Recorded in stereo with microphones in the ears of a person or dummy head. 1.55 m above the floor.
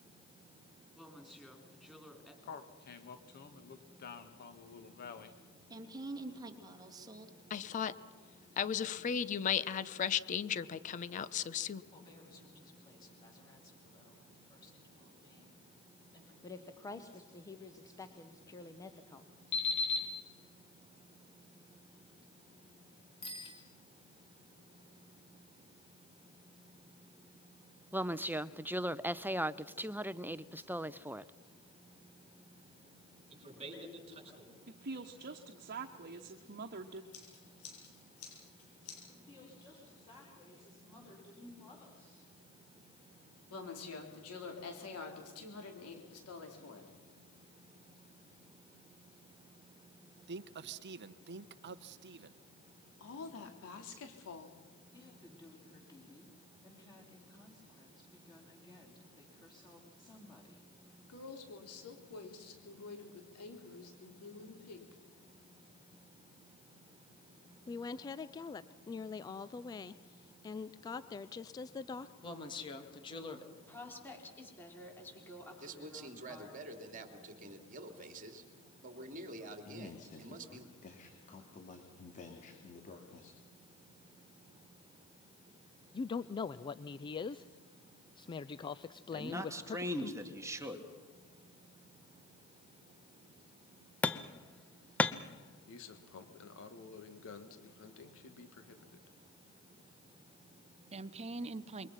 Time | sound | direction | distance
0.9 | a woman speaking | 5° left (ahead or behind) | 3.5 m
2.4 | a man speaking | 55° left (ahead or behind) | 2.0 m
5.7 | a woman speaking | 20° right (ahead or behind) | 2.5 m
7.5 | a woman speaking | 40° left (ahead or behind) | 1.0 m
11.9 | a woman speaking | 20° left (ahead or behind) | 9 m
16.4 | a woman speaking | 20° left (ahead or behind) | 0.9 m
19.5 | an alarm clock | 35° left (ahead or behind) | 8 m
23.2 | a bicycle bell | 30° left (ahead or behind) | 2.5 m
27.9 | a woman speaking | 10° right (ahead or behind) | 0.6 m
33.3 | a man speaking | 30° right (ahead or behind) | 7 m
34.7 | a woman speaking | 45° right (ahead or behind) | 1.1 m
37.1 | scissors | 80° left | 7 m
39.1 | a woman speaking | 30° left (ahead or behind) | 4.5 m
43.5 | a woman speaking | 90° left | 4.5 m
50.3 | a man speaking | 55° right (ahead or behind) | 0.8 m
53.0 | a woman speaking | 80° left | 3 m
54.9 | a woman speaking | 25° left (ahead or behind) | 4 m
61.1 | a woman speaking | 85° left | 4 m
67.7 | a woman speaking | 20° left (ahead or behind) | 0.5 m
72.2 | a woman speaking | 25° left (ahead or behind) | 2.5 m
73.6 | a woman speaking | 10° left (ahead or behind) | 5 m
75.6 | a man speaking | 40° right (ahead or behind) | 2.5 m
79.7 | a man speaking | 40° left (ahead or behind) | 2.5 m
85.9 | a man speaking | 25° left (ahead or behind) | 0.5 m
89.1 | a man speaking | 15° right (ahead or behind) | 2 m
94.0 | hammering | 5° left (ahead or behind) | 0.7 m
95.7 | a man speaking | 75° left (ahead or behind) | 1.8 m
100.9 | a woman speaking | 35° right (ahead or behind) | 0.8 m